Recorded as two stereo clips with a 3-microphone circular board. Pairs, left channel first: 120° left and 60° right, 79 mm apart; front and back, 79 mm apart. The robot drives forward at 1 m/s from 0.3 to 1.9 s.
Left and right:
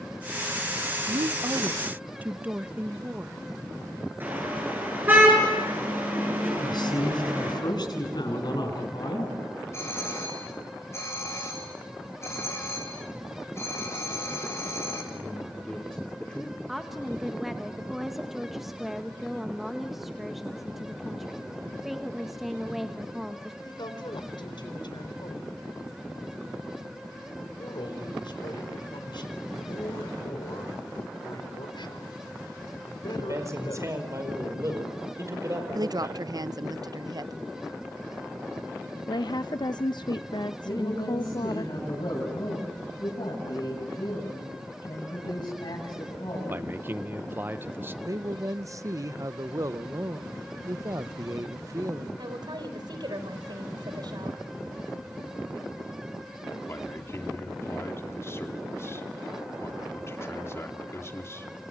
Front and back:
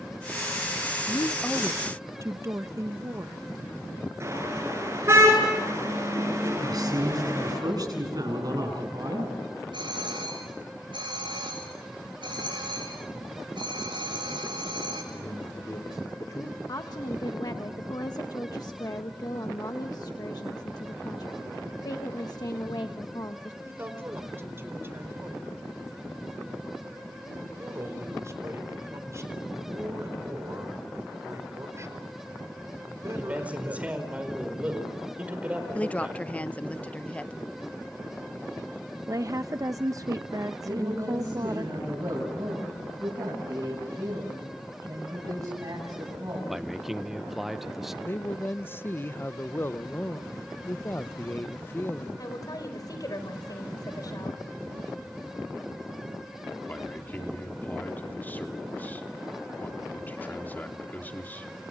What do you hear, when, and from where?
1.1 s a woman speaking: 50° right, 0.7 m; by 3.4 s 125° right, 0.7 m
4.2 s a car horn: 125° right, 9.5 m
6.6 s a man speaking: 145° left, 8.5 m
9.7 s a doorbell: 175° left, 7.5 m
15.1 s a man speaking: 40° left, 2.5 m
16.7 s a woman speaking: 25° left, 1.2 m
23.6 s a woman speaking: 120° left, 4.5 m
27.4 s a man speaking: 130° left, 4.5 m
33.2 s a man speaking: 110° right, 5 m
35.8 s a woman speaking: 70° right, 0.6 m
39.1 s a woman speaking: 140° left, 0.5 m
40.6 s a man speaking: 135° left, 9 m
46.5 s a man speaking: 95° right, 0.8 m
48.0 s a man speaking: 50° right, 0.6 m
52.2 s a woman speaking: 40° right, 4 m
56.7 s a man speaking: 65° left, 3 m